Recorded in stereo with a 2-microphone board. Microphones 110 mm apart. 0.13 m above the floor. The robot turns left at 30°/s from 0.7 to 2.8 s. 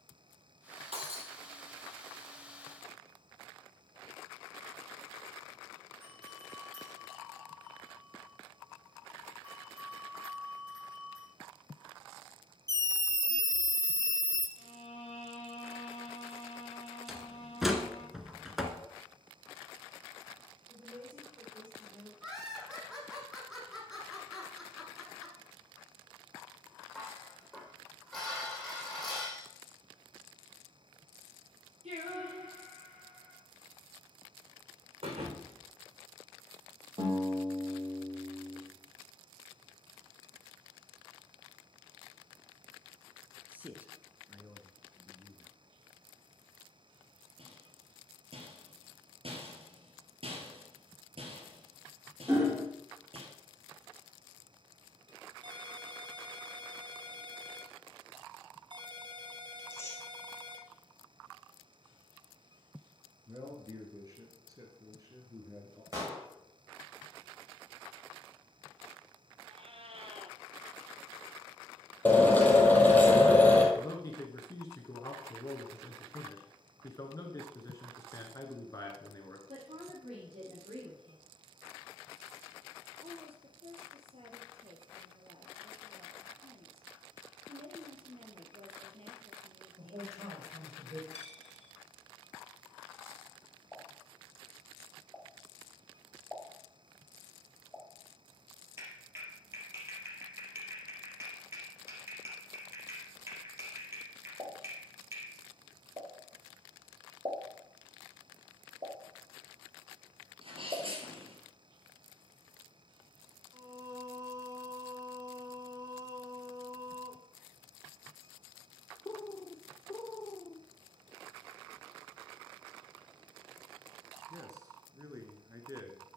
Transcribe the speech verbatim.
Sit. I order. Well, dear Bishop, said Felicia, who had all. He felt no disposition to stand idly by it when they were. But Farmer Green didn't agree with him. Almost the first decided take on the life of the life of the Living's memory was as natural to me. The whole child comes to be. Yes, really, I did.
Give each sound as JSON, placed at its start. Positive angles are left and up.
{"t": 0.9, "sound": "breaking glass", "side_deg": -65, "distance_m": 3.0}
{"t": 6.0, "sound": "a doorbell", "side_deg": -45, "distance_m": 7.0}
{"t": 12.7, "sound": "a scream", "side_deg": 30, "distance_m": 1.6}
{"t": 14.6, "sound": "a violin", "side_deg": 70, "distance_m": 2.0}
{"t": 17.1, "sound": "a door slam", "side_deg": -5, "distance_m": 1.6}
{"t": 20.7, "sound": "a woman speaking", "side_deg": -10, "distance_m": 6.0}
{"t": 22.2, "sound": "laughter", "side_deg": -5, "distance_m": 7.0}
{"t": 26.9, "sound": "dishes clattering", "side_deg": 0, "distance_m": 4.0}
{"t": 31.8, "sound": "singing", "side_deg": -75, "distance_m": 5.0}
{"t": 35.0, "sound": "a thud", "side_deg": -70, "distance_m": 4.0}
{"t": 37.0, "sound": "a guitar", "side_deg": -45, "distance_m": 4.0}
{"t": 43.5, "sound": "a man speaking", "side_deg": -15, "distance_m": 1.3}
{"t": 47.4, "sound": "a rattle", "side_deg": -60, "distance_m": 3.0}
{"t": 52.3, "sound": "hammering", "side_deg": -20, "distance_m": 4.0}
{"t": 55.4, "sound": "a ringtone", "side_deg": -50, "distance_m": 1.2}
{"t": 59.6, "sound": "tearing paper", "side_deg": 25, "distance_m": 2.5}
{"t": 63.3, "sound": "a man speaking", "side_deg": -35, "distance_m": 2.5}
{"t": 65.9, "sound": "an explosion", "side_deg": -35, "distance_m": 7.0}
{"t": 69.5, "sound": "a cat meowing", "side_deg": -65, "distance_m": 1.1}
{"t": 72.0, "sound": "a drill", "side_deg": 15, "distance_m": 2.0}
{"t": 73.7, "sound": "a man speaking", "side_deg": 30, "distance_m": 1.4}
{"t": 79.5, "sound": "a woman speaking", "side_deg": -65, "distance_m": 4.5}
{"t": 83.0, "sound": "a woman speaking", "side_deg": -65, "distance_m": 2.0}
{"t": 89.8, "sound": "a man speaking", "side_deg": -80, "distance_m": 4.5}
{"t": 91.1, "sound": "a dropped coin", "side_deg": 65, "distance_m": 2.5}
{"t": 93.7, "sound": "a pop", "side_deg": 10, "distance_m": 3.5}
{"t": 98.8, "sound": "a clap", "side_deg": -25, "distance_m": 3.0}
{"t": 104.4, "sound": "a pop", "side_deg": -50, "distance_m": 3.0}
{"t": 110.4, "sound": "a sneeze", "side_deg": -55, "distance_m": 3.0}
{"t": 113.5, "sound": "singing", "side_deg": -30, "distance_m": 0.6}
{"t": 119.0, "sound": "a bird", "side_deg": 35, "distance_m": 0.7}
{"t": 124.3, "sound": "a man speaking", "side_deg": -30, "distance_m": 1.4}